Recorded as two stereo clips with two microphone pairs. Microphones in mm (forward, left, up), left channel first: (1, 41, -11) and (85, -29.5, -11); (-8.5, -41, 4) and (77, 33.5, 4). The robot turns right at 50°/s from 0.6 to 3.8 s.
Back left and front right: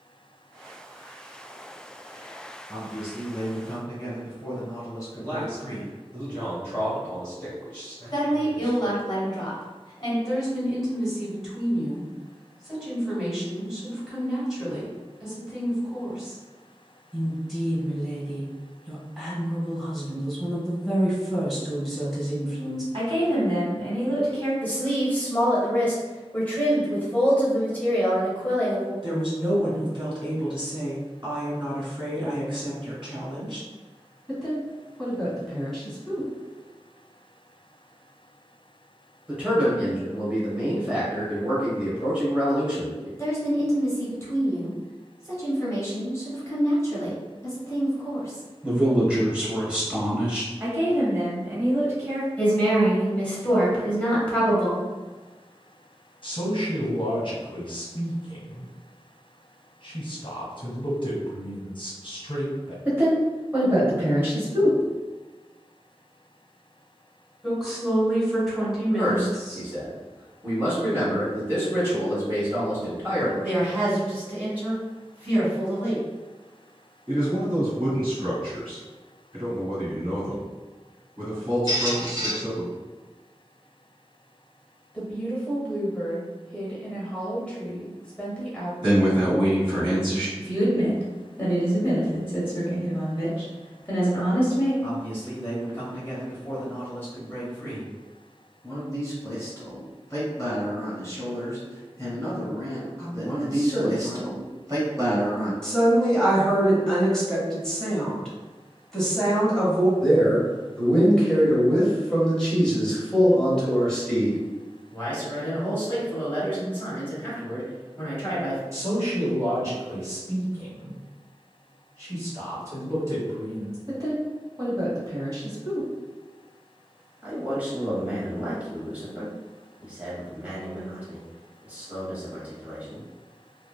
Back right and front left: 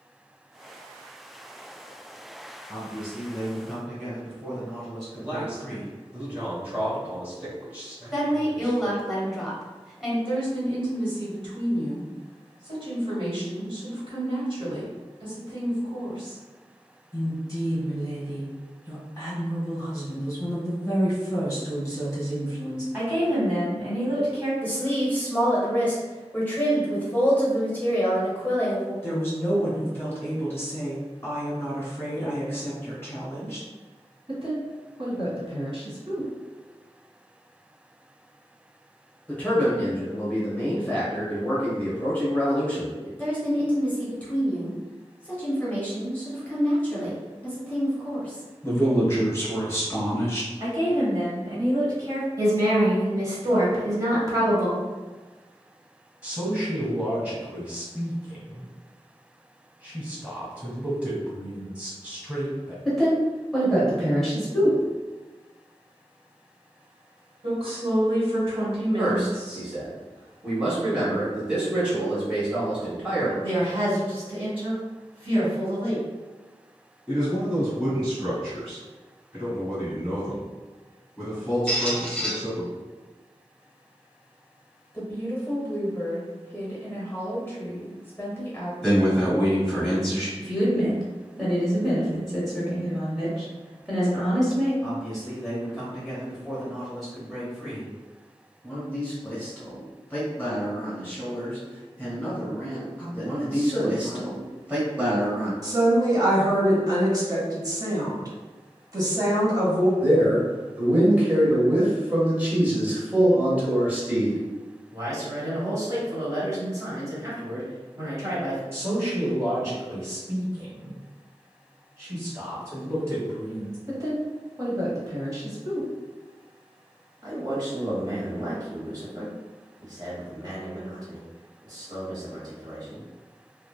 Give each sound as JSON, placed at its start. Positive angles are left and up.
{"t": 2.7, "sound": "a man speaking", "azimuth_deg": 80, "distance_m": 1.4}
{"t": 5.2, "sound": "a man speaking", "azimuth_deg": 90, "distance_m": 1.6}
{"t": 8.1, "sound": "a woman speaking", "azimuth_deg": 130, "distance_m": 1.1}
{"t": 10.2, "sound": "a woman speaking", "azimuth_deg": 45, "distance_m": 1.6}
{"t": 17.1, "sound": "a woman speaking", "azimuth_deg": -125, "distance_m": 1.1}
{"t": 22.9, "sound": "a woman speaking", "azimuth_deg": -30, "distance_m": 2.0}
{"t": 24.6, "sound": "a woman speaking", "azimuth_deg": -175, "distance_m": 0.9}
{"t": 29.0, "sound": "a woman speaking", "azimuth_deg": -75, "distance_m": 1.4}
{"t": 34.3, "sound": "a woman speaking", "azimuth_deg": 45, "distance_m": 1.8}
{"t": 39.3, "sound": "a man speaking", "azimuth_deg": -90, "distance_m": 0.9}
{"t": 43.2, "sound": "a woman speaking", "azimuth_deg": 160, "distance_m": 1.1}
{"t": 48.6, "sound": "a man speaking", "azimuth_deg": -105, "distance_m": 0.9}
{"t": 50.6, "sound": "a woman speaking", "azimuth_deg": 10, "distance_m": 1.2}
{"t": 52.4, "sound": "a woman speaking", "azimuth_deg": 70, "distance_m": 1.2}
{"t": 56.2, "sound": "a man speaking", "azimuth_deg": 120, "distance_m": 1.3}
{"t": 62.9, "sound": "a woman speaking", "azimuth_deg": -50, "distance_m": 0.9}
{"t": 67.4, "sound": "a woman speaking", "azimuth_deg": 45, "distance_m": 1.5}
{"t": 69.0, "sound": "a man speaking", "azimuth_deg": -25, "distance_m": 1.5}
{"t": 73.4, "sound": "a man speaking", "azimuth_deg": 35, "distance_m": 1.7}
{"t": 77.1, "sound": "a man speaking", "azimuth_deg": -45, "distance_m": 1.9}
{"t": 81.7, "sound": "a squeak", "azimuth_deg": -60, "distance_m": 0.6}
{"t": 84.9, "sound": "a woman speaking", "azimuth_deg": -160, "distance_m": 0.9}
{"t": 88.8, "sound": "a man speaking", "azimuth_deg": -45, "distance_m": 1.8}
{"t": 90.4, "sound": "a woman speaking", "azimuth_deg": 125, "distance_m": 0.9}
{"t": 94.8, "sound": "a man speaking", "azimuth_deg": 135, "distance_m": 1.1}
{"t": 98.6, "sound": "a man speaking", "azimuth_deg": 160, "distance_m": 1.3}
{"t": 103.2, "sound": "a man speaking", "azimuth_deg": -25, "distance_m": 1.0}
{"t": 105.6, "sound": "a woman speaking", "azimuth_deg": 55, "distance_m": 1.1}
{"t": 110.0, "sound": "a man speaking", "azimuth_deg": 65, "distance_m": 0.9}
{"t": 114.9, "sound": "a man speaking", "azimuth_deg": 75, "distance_m": 1.1}
{"t": 118.7, "sound": "a man speaking", "azimuth_deg": -5, "distance_m": 1.6}
{"t": 123.9, "sound": "a woman speaking", "azimuth_deg": -5, "distance_m": 1.2}
{"t": 127.2, "sound": "a man speaking", "azimuth_deg": 25, "distance_m": 1.3}